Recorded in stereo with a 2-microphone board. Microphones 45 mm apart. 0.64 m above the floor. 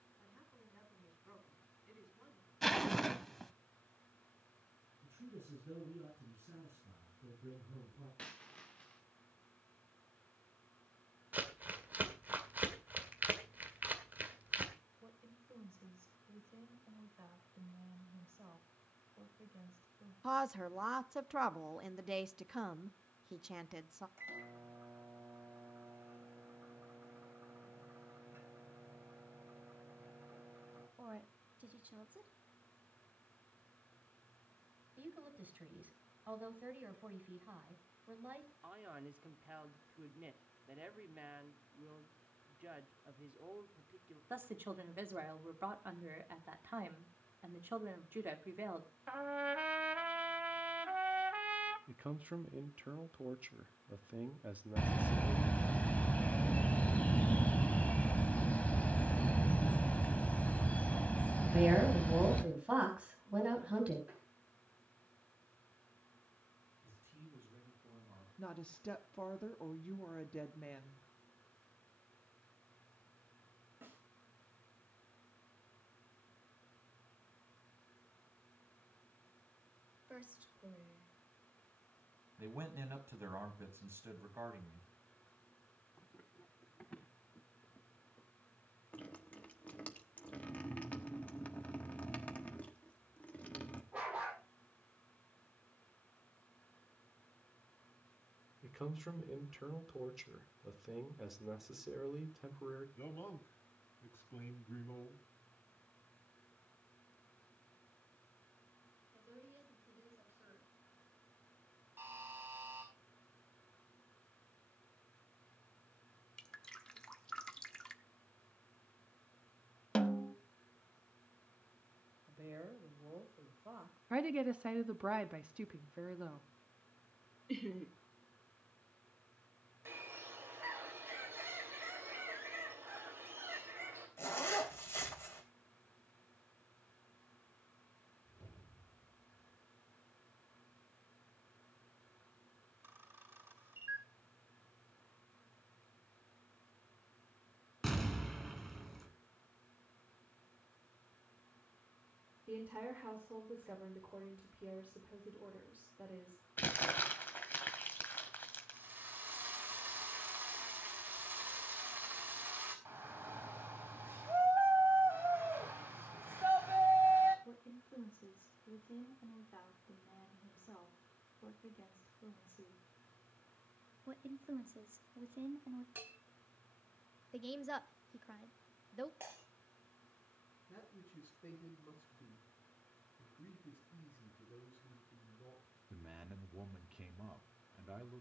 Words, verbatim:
Treat us as though we ought to be satisfied, or bring home what. What influences within and without the man himself work against her? Cause her lots of trouble in the days to come, he chanted softly. Alright, did you chance it? The eucalyptus trees, although thirty or forty feet high, were light. Ion is compelled to admit that every man will judge of his own particular. Thus the children of Israel were brought under at that time, and the children of Judah prevailed. It comes from internal torture, a thing as necessary. Bear, the wolf, and the fox went out hunting. The tea was ready for him. Not a step farther, or you are a dead man. First quarter. They went in up to their armpits and stood regarding me. It comes from internal torture, a thing as necessarily temporary. The monk, exclaimed Grimaud. Bear, the wolf, and the fox. Try to get a sight of the bride by stooping very low. The entire household was governed according to Pierre's supposed orders, that is, Stop it! What influences within and without the man himself work against fluency? What influences within and without? The game's up, he cried. Though that which is fated must be, but grief is easy to those who do not. The man and the woman came up, and I looked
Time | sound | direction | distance
0.2 | a woman speaking | 5° right (ahead or behind) | 6.5 m
2.6 | a zipper | 10° left (ahead or behind) | 0.9 m
5.0 | a man speaking | 75° right (ahead or behind) | 9 m
8.2 | a dropped coin | 30° left (ahead or behind) | 2.5 m
11.3 | crumpling | 45° right (ahead or behind) | 1.8 m
15.0 | a woman speaking | 75° right (ahead or behind) | 2 m
20.2 | a woman speaking | 10° right (ahead or behind) | 0.6 m
24.2 | a microwave | 60° right (ahead or behind) | 3 m
31.0 | a woman speaking | 35° right (ahead or behind) | 1.3 m
35.0 | a woman speaking | 45° right (ahead or behind) | 2.5 m
38.6 | a man speaking | 35° right (ahead or behind) | 1.3 m
44.3 | a woman speaking | 55° right (ahead or behind) | 1.7 m
49.1 | a trumpet | 35° right (ahead or behind) | 0.8 m
51.9 | a man speaking | 35° right (ahead or behind) | 0.9 m
54.8 | a bird | 35° left (ahead or behind) | 1.2 m
61.4 | a woman speaking | 25° right (ahead or behind) | 4.5 m
64.1 | tapping | 40° right (ahead or behind) | 7.5 m
66.8 | a man speaking | 60° right (ahead or behind) | 8.5 m
68.4 | a woman speaking | 30° left (ahead or behind) | 0.7 m
73.8 | a snare drum | 60° right (ahead or behind) | 3.5 m
80.1 | a woman speaking | 35° right (ahead or behind) | 3 m
82.4 | a man speaking | 70° right (ahead or behind) | 3.5 m
86.0 | running footsteps | 45° left (ahead or behind) | 2.5 m
88.9 | dripping | 35° left (ahead or behind) | 1.2 m
93.9 | a dog barking | 30° right (ahead or behind) | 9.5 m
98.6 | a man speaking | 5° right (ahead or behind) | 2.5 m
103.0 | a man speaking | 60° left (ahead or behind) | 3.5 m
109.1 | a woman speaking | 75° right (ahead or behind) | 8.5 m
112.0 | a buzzer | 60° right (ahead or behind) | 5.5 m
116.4 | dripping | 20° left (ahead or behind) | 1.1 m
120.0 | a snare drum | 20° left (ahead or behind) | 0.8 m
122.3 | a woman speaking | 75° right (ahead or behind) | 3 m
124.1 | a woman speaking | 30° right (ahead or behind) | 0.8 m
127.5 | laughter | 5° left (ahead or behind) | 1.1 m
129.8 | a bird | 65° right (ahead or behind) | 3.5 m
134.2 | a zipper | 75° left (ahead or behind) | 3 m
138.2 | a whoosh | 85° left | 3.5 m
142.8 | a camera shutter | 60° right (ahead or behind) | 2 m
147.8 | an explosion | 5° left (ahead or behind) | 2.5 m
152.5 | a woman speaking | 40° right (ahead or behind) | 2.5 m
156.6 | crumpling | 50° left (ahead or behind) | 2.0 m
158.7 | a drill | 50° right (ahead or behind) | 3.5 m
162.8 | a shout | 55° right (ahead or behind) | 4.5 m
167.4 | a woman speaking | 45° left (ahead or behind) | 2 m
174.1 | a woman speaking | 55° right (ahead or behind) | 1.1 m
175.9 | a bell | 55° right (ahead or behind) | 1.7 m
177.3 | a woman speaking | centre (ahead or behind) | 0.6 m
179.2 | breaking glass | 60° right (ahead or behind) | 7 m
180.7 | a man speaking | 55° left (ahead or behind) | 6 m
185.9 | a man speaking | 20° right (ahead or behind) | 1.0 m